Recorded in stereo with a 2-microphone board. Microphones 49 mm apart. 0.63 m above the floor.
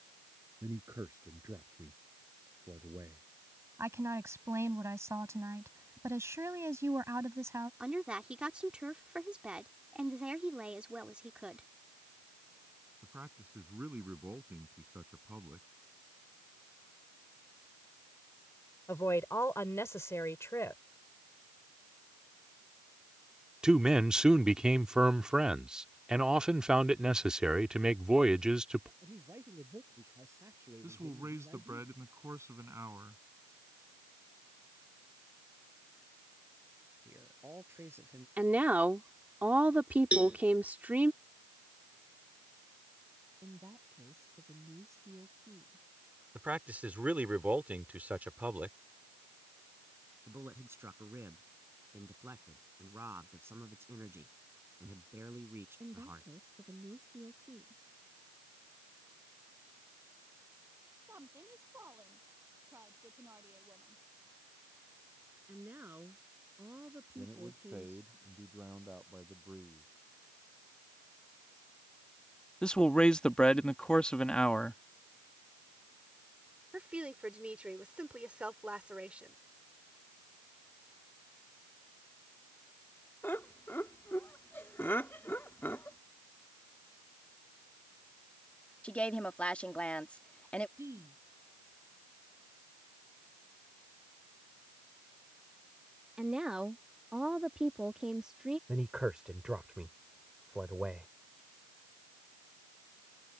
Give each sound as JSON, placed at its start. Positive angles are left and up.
{"t": 0.6, "sound": "a man speaking", "side_deg": -85}
{"t": 3.8, "sound": "a woman speaking", "side_deg": -70}
{"t": 7.8, "sound": "a woman speaking", "side_deg": -20}
{"t": 13.0, "sound": "a man speaking", "side_deg": -35}
{"t": 18.9, "sound": "a woman speaking", "side_deg": 70}
{"t": 23.6, "sound": "a man speaking", "side_deg": -15}
{"t": 29.0, "sound": "a man speaking", "side_deg": -75}
{"t": 30.8, "sound": "a man speaking", "side_deg": -70}
{"t": 37.0, "sound": "a man speaking", "side_deg": -55}
{"t": 38.4, "sound": "a woman speaking", "side_deg": -35}
{"t": 40.1, "sound": "a cowbell", "side_deg": -25}
{"t": 43.4, "sound": "a woman speaking", "side_deg": -75}
{"t": 46.4, "sound": "a man speaking", "side_deg": -30}
{"t": 50.3, "sound": "a man speaking", "side_deg": -55}
{"t": 55.8, "sound": "a woman speaking", "side_deg": -80}
{"t": 61.1, "sound": "a woman speaking", "side_deg": -55}
{"t": 65.5, "sound": "a woman speaking", "side_deg": -45}
{"t": 67.2, "sound": "a man speaking", "side_deg": -25}
{"t": 72.6, "sound": "a man speaking", "side_deg": 20}
{"t": 76.7, "sound": "a woman speaking", "side_deg": -25}
{"t": 83.2, "sound": "laughter", "side_deg": 50}
{"t": 88.8, "sound": "a woman speaking", "side_deg": 25}
{"t": 90.8, "sound": "a woman speaking", "side_deg": -70}
{"t": 96.2, "sound": "a woman speaking", "side_deg": -15}
{"t": 98.7, "sound": "a man speaking", "side_deg": -15}